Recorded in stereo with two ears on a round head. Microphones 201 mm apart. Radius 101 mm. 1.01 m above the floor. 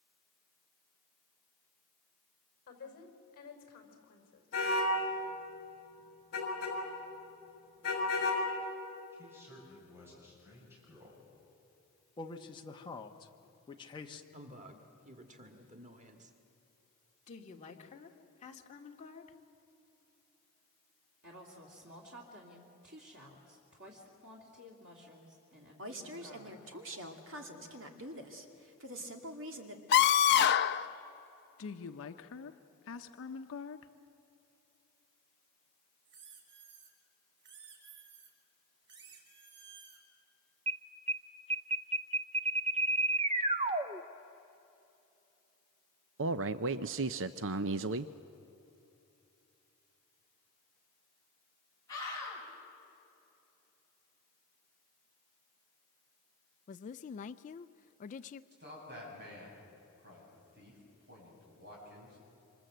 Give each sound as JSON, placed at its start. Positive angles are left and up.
{"t": 2.7, "sound": "a woman speaking", "side_deg": 45, "distance_m": 5.0}
{"t": 4.5, "sound": "a car horn", "side_deg": 45, "distance_m": 6.5}
{"t": 9.1, "sound": "a man speaking", "side_deg": -10, "distance_m": 6.5}
{"t": 12.2, "sound": "a man speaking", "side_deg": 20, "distance_m": 1.5}
{"t": 14.3, "sound": "a woman speaking", "side_deg": -35, "distance_m": 1.9}
{"t": 17.3, "sound": "a woman speaking", "side_deg": 35, "distance_m": 2.0}
{"t": 21.2, "sound": "a woman speaking", "side_deg": -55, "distance_m": 3.0}
{"t": 25.8, "sound": "a woman speaking", "side_deg": -60, "distance_m": 2.5}
{"t": 29.9, "sound": "a scream", "side_deg": 50, "distance_m": 1.1}
{"t": 31.6, "sound": "a woman speaking", "side_deg": 65, "distance_m": 1.0}
{"t": 36.0, "sound": "a squeak", "side_deg": -50, "distance_m": 5.5}
{"t": 40.7, "sound": "an alarm", "side_deg": -25, "distance_m": 0.7}
{"t": 46.2, "sound": "a man speaking", "side_deg": -60, "distance_m": 0.5}
{"t": 51.9, "sound": "a scream", "side_deg": 15, "distance_m": 8.5}
{"t": 56.7, "sound": "a woman speaking", "side_deg": 35, "distance_m": 0.5}
{"t": 58.5, "sound": "a man speaking", "side_deg": -50, "distance_m": 9.0}